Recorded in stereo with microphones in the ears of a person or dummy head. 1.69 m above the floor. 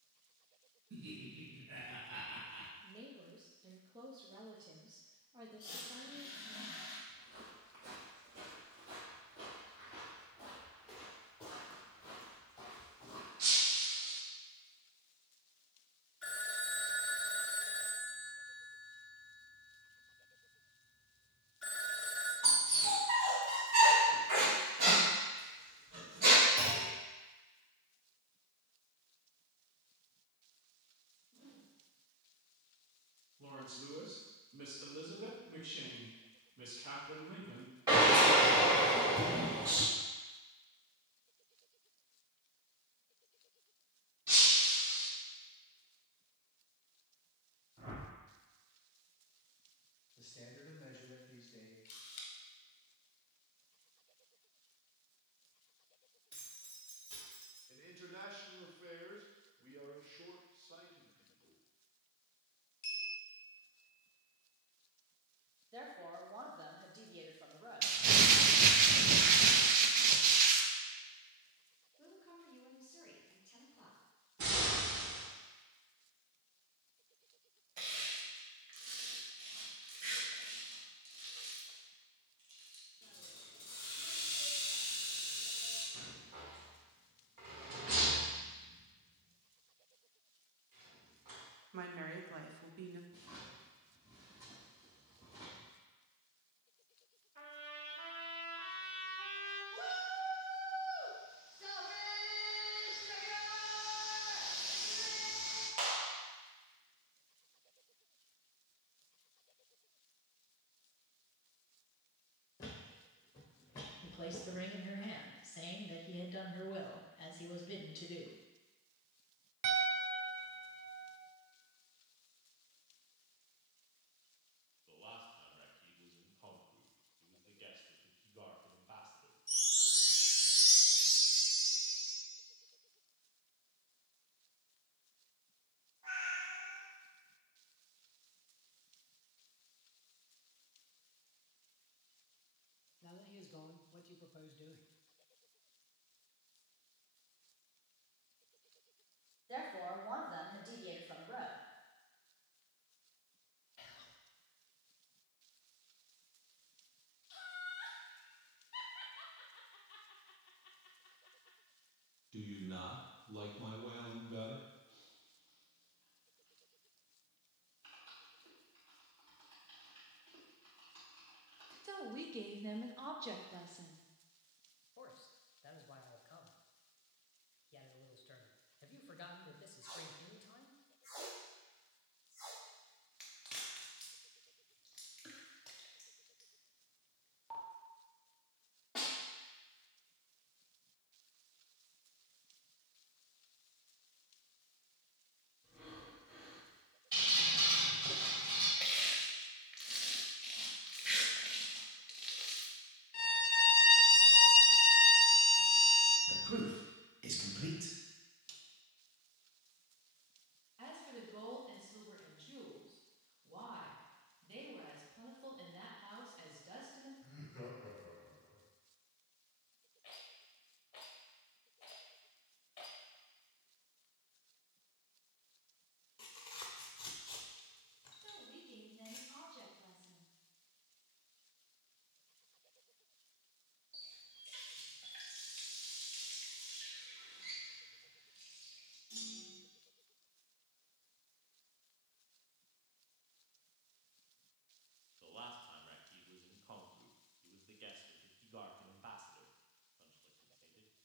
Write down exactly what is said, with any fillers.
Neighbors and close relatives are the society's Lawrence Lewis, Miss Elizabeth McShane, Miss Catherine Lincoln. The standard of measurement these days. In international affairs, we are a short-sighted people. Therefore, one of them had deviated from the rest. We will come for you in Missouri at ten o'clock. My married life will be no. He placed the ring in her hand, saying that he had done her will, as he was bidden to do. Now that he is gone, what do you propose doing? Therefore, one of them had deviated from the road. Do you not like my wailing better? So we gave them an object lesson. Of course, that is why I have come. He added a little stern. Have you forgotten that this is spring cleaning time? Proof is complete. As for the gold and silver and jewels, why, they were as plentiful in that house as dust in the... So we gave them an object lesson.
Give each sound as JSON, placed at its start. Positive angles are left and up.
{"t": 0.9, "sound": "laughter", "side_deg": -60, "distance_m": 1.3}
{"t": 2.8, "sound": "a woman speaking", "side_deg": -25, "distance_m": 0.9}
{"t": 5.6, "sound": "a toilet flushing", "side_deg": 45, "distance_m": 1.6}
{"t": 7.1, "sound": "footsteps", "side_deg": -50, "distance_m": 2.5}
{"t": 13.4, "sound": "breaking glass", "side_deg": -50, "distance_m": 1.5}
{"t": 16.2, "sound": "a phone ringing", "side_deg": 5, "distance_m": 0.6}
{"t": 22.4, "sound": "a dog barking", "side_deg": -45, "distance_m": 3.0}
{"t": 26.6, "sound": "a clunk", "side_deg": -55, "distance_m": 2.5}
{"t": 31.3, "sound": "a whoosh", "side_deg": -35, "distance_m": 2.0}
{"t": 33.4, "sound": "a woman speaking", "side_deg": -50, "distance_m": 2.5}
{"t": 37.9, "sound": "a drill", "side_deg": -20, "distance_m": 2.5}
{"t": 44.3, "sound": "breaking glass", "side_deg": -15, "distance_m": 1.8}
{"t": 47.8, "sound": "a whoosh", "side_deg": -35, "distance_m": 1.5}
{"t": 50.2, "sound": "a man speaking", "side_deg": 25, "distance_m": 1.9}
{"t": 51.9, "sound": "a camera shutter", "side_deg": 40, "distance_m": 1.1}
{"t": 56.3, "sound": "keys jangling", "side_deg": -35, "distance_m": 3.0}
{"t": 57.7, "sound": "a man speaking", "side_deg": -60, "distance_m": 1.5}
{"t": 62.8, "sound": "a clink", "side_deg": 35, "distance_m": 1.2}
{"t": 65.7, "sound": "a woman speaking", "side_deg": -20, "distance_m": 1.2}
{"t": 67.8, "sound": "crumpling", "side_deg": -45, "distance_m": 0.6}
{"t": 72.0, "sound": "a woman speaking", "side_deg": 10, "distance_m": 2.0}
{"t": 74.4, "sound": "an explosion", "side_deg": -60, "distance_m": 2.5}
{"t": 77.8, "sound": "crushing", "side_deg": -45, "distance_m": 1.3}
{"t": 83.0, "sound": "a hiss", "side_deg": 15, "distance_m": 1.4}
{"t": 85.9, "sound": "a rattle", "side_deg": -40, "distance_m": 1.8}
{"t": 91.7, "sound": "a woman speaking", "side_deg": -55, "distance_m": 0.8}
{"t": 93.1, "sound": "a drawer", "side_deg": -15, "distance_m": 1.3}
{"t": 97.3, "sound": "a trumpet", "side_deg": -55, "distance_m": 3.0}
{"t": 99.7, "sound": "a shout", "side_deg": -5, "distance_m": 1.6}
{"t": 105.8, "sound": "a clap", "side_deg": -40, "distance_m": 1.1}
{"t": 112.6, "sound": "a thud", "side_deg": 15, "distance_m": 1.0}
{"t": 114.0, "sound": "a man speaking", "side_deg": 35, "distance_m": 1.7}
{"t": 119.6, "sound": "a piano", "side_deg": -70, "distance_m": 0.5}
{"t": 124.9, "sound": "a man speaking", "side_deg": -30, "distance_m": 1.2}
{"t": 129.5, "sound": "a chime", "side_deg": -30, "distance_m": 0.8}
{"t": 136.0, "sound": "a cat meowing", "side_deg": -30, "distance_m": 1.7}
{"t": 143.0, "sound": "a man speaking", "side_deg": 45, "distance_m": 0.7}
{"t": 149.5, "sound": "a woman speaking", "side_deg": -25, "distance_m": 1.8}
{"t": 153.8, "sound": "whispering", "side_deg": 45, "distance_m": 0.6}
{"t": 157.3, "sound": "laughter", "side_deg": 55, "distance_m": 0.5}
{"t": 162.3, "sound": "a man speaking", "side_deg": -75, "distance_m": 1.6}
{"t": 164.9, "sound": "typing on a keyboard", "side_deg": -25, "distance_m": 2.5}
{"t": 171.8, "sound": "a woman speaking", "side_deg": -20, "distance_m": 0.7}
{"t": 175.0, "sound": "a man speaking", "side_deg": 50, "distance_m": 0.8}
{"t": 179.8, "sound": "tape being pulled", "side_deg": -15, "distance_m": 0.6}
{"t": 183.2, "sound": "a crack", "side_deg": -5, "distance_m": 1.1}
{"t": 188.9, "sound": "a snare drum", "side_deg": 0, "distance_m": 1.8}
{"t": 195.6, "sound": "breathing", "side_deg": -10, "distance_m": 1.3}
{"t": 197.1, "sound": "dripping", "side_deg": -20, "distance_m": 2.5}
{"t": 198.8, "sound": "crushing", "side_deg": 0, "distance_m": 0.8}
{"t": 203.1, "sound": "a violin", "side_deg": 35, "distance_m": 0.9}
{"t": 206.3, "sound": "a man speaking", "side_deg": -50, "distance_m": 1.2}
{"t": 208.5, "sound": "a snare drum", "side_deg": -75, "distance_m": 0.9}
{"t": 210.8, "sound": "a woman speaking", "side_deg": -30, "distance_m": 2.5}
{"t": 217.2, "sound": "laughter", "side_deg": 15, "distance_m": 3.0}
{"t": 220.0, "sound": "a rattle", "side_deg": 30, "distance_m": 1.1}
{"t": 226.2, "sound": "tearing paper", "side_deg": 25, "distance_m": 0.6}
{"t": 228.2, "sound": "a woman speaking", "side_deg": -45, "distance_m": 2.5}
{"t": 233.9, "sound": "a running tap", "side_deg": -25, "distance_m": 0.7}
{"t": 239.1, "sound": "a clunk", "side_deg": -15, "distance_m": 0.8}
{"t": 245.2, "sound": "a man speaking", "side_deg": -45, "distance_m": 0.8}